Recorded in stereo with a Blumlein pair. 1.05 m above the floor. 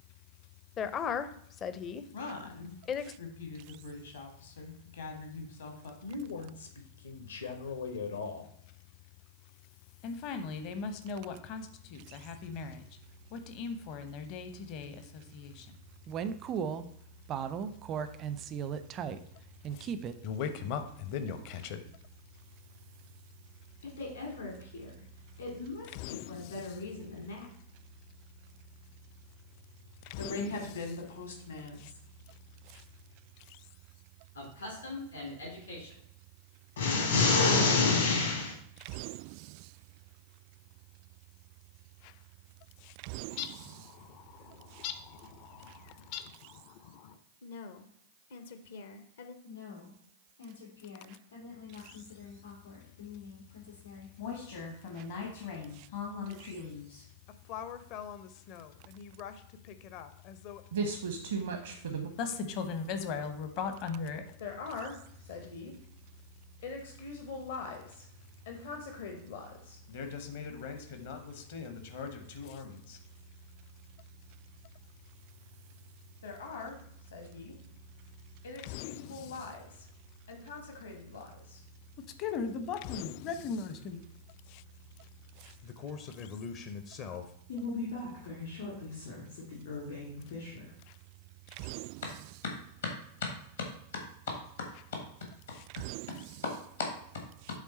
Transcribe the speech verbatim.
"There are," said he. "Run," inex- repeated the British officer, gathering himself up. "You weren't speaking generally at all." "And finally, they must know what constitutes a happy marriage, what to aim for in their day-to-day association. When cool, bottle, cork, and seal it tight, and keep it." "You'll wake him up, and then you'll catch it." "If they ever appear, it must be for a better reason than that." The ring had been the postman's. "Of custom and education." "No," answered Pierre. Evi- no, answered Pierre, evidently not considering awkward the meaning Princess Mary. Moisture from a night's rain hung on the tree leaves. A flower fell on the snow, and he rushed to pick it up, as though this was too much for the... Thus the children of Israel were brought under it. "There are," said he, "inexcusable lies, and consecrated lies." Their decimated ranks could not withstand the charge of two armies. "There are," said he, "inexcusable lies, and consecrated lies." But Skinner, the butler, recognized him. "The course of evolution itself..." "He will be back very shortly, sir," said the urbane Fisher.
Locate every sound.
0.8 s a woman speaking: 30° left, 0.5 m
2.1 s a woman speaking: 65° left, 1.5 m
6.0 s a man speaking: 65° left, 1.0 m
10.0 s a woman speaking: 40° left, 0.8 m
16.1 s a woman speaking: 30° right, 0.5 m
20.2 s a man speaking: 45° left, 0.7 m
23.8 s a woman speaking: 70° left, 2.5 m
30.2 s a woman speaking: 65° left, 1.8 m
34.4 s a man speaking: 70° left, 3 m
36.8 s an explosion: 65° left, 1.6 m
43.3 s a bird: 45° left, 0.5 m
47.4 s a woman speaking: 60° left, 0.7 m
49.4 s a woman speaking: 65° left, 3.5 m
54.2 s a woman speaking: 55° left, 1.2 m
57.3 s a woman speaking: 40° left, 0.6 m
60.7 s a woman speaking: 65° right, 0.7 m
62.2 s a woman speaking: 45° left, 0.8 m
64.4 s a woman speaking: 60° left, 0.9 m
69.9 s a man speaking: 55° left, 1.0 m
76.2 s a woman speaking: 65° left, 1.5 m
82.0 s a man speaking: 35° left, 0.8 m
85.6 s a man speaking: 40° left, 0.6 m
87.5 s a woman speaking: 65° left, 2.0 m
92.0 s a clap: 65° left, 1.3 m